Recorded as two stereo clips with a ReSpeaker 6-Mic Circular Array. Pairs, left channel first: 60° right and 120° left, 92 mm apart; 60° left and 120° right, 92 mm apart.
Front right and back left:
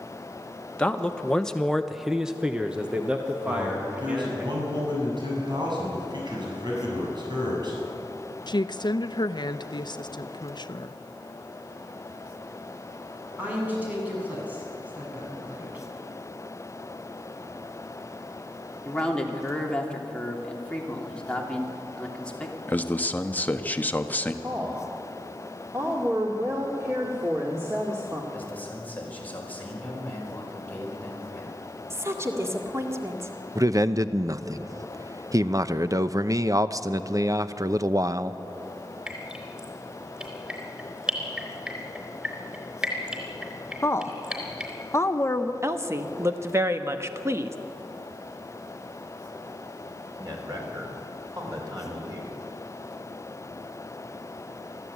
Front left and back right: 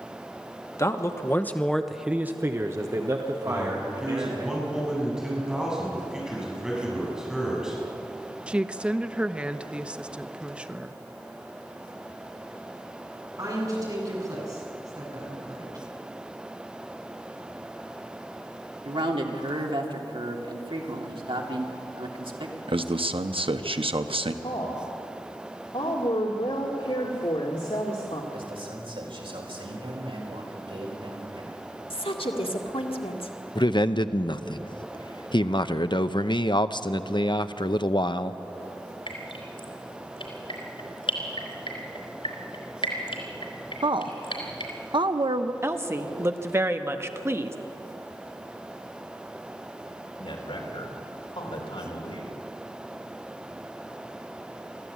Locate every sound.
0.8 s a man speaking: 15° left, 1.3 m; by 4.5 s 165° right, 2.5 m
3.5 s a man speaking: 155° left, 7.5 m
8.5 s a woman speaking: 45° right, 0.8 m
13.4 s a woman speaking: 170° right, 7 m
18.9 s a man speaking: 140° right, 2.5 m
22.7 s a man speaking: 130° right, 1.1 m
24.4 s a woman speaking: 60° left, 2.5 m
28.3 s a man speaking: 130° right, 5 m
31.9 s a woman speaking: 60° left, 1.9 m
33.5 s a man speaking: 75° left, 0.7 m
39.1 s dripping: 40° left, 4 m
43.8 s a woman speaking: 115° right, 0.8 m
45.6 s a woman speaking: straight behind, 1.3 m
50.2 s a man speaking: 75° left, 4.5 m